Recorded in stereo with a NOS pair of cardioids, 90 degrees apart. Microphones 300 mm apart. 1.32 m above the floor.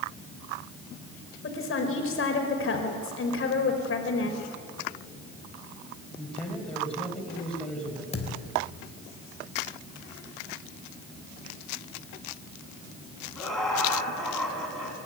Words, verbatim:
Put this on each side of the cutlets and cover with crepinette. Lieutenant, there was nothing in these letters of the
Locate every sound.
1.4 s a woman speaking: 45° left, 5 m
6.2 s a man speaking: 5° left, 7.5 m
8.1 s a thud: 20° left, 3.5 m
13.3 s laughter: straight ahead, 9.5 m